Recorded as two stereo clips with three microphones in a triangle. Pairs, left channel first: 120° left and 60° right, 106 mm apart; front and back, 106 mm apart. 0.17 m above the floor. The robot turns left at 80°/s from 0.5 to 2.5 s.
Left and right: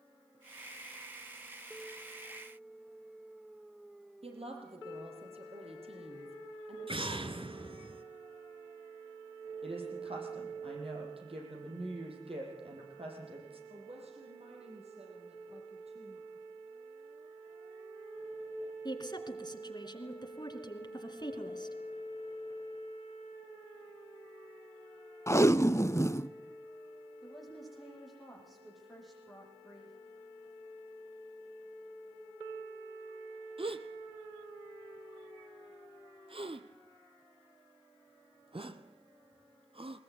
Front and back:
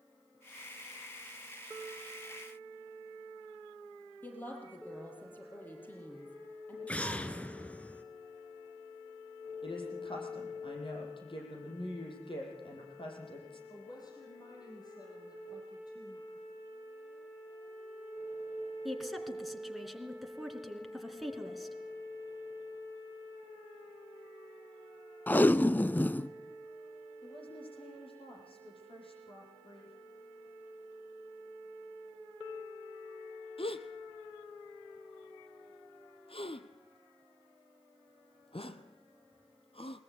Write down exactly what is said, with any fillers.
He had loved the girl since her early teens, and the It is the custom, I know, to give them a New Year's gift and a present of its a western mining settlement like Yatuma. He accepted the situation with the fortitude of a fatalist. It was Miss Taylor's loss which first brought grief.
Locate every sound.
4.2 s a woman speaking: 70° right, 5 m
6.9 s an explosion: 75° right, 1.2 m
9.6 s a woman speaking: 35° right, 6.5 m
13.7 s a woman speaking: 50° right, 5 m
18.9 s a woman speaking: 90° left, 2.5 m
25.3 s tape being pulled: 65° left, 0.5 m
27.2 s a woman speaking: 30° left, 8 m
33.6 s a gasp: 30° right, 1.0 m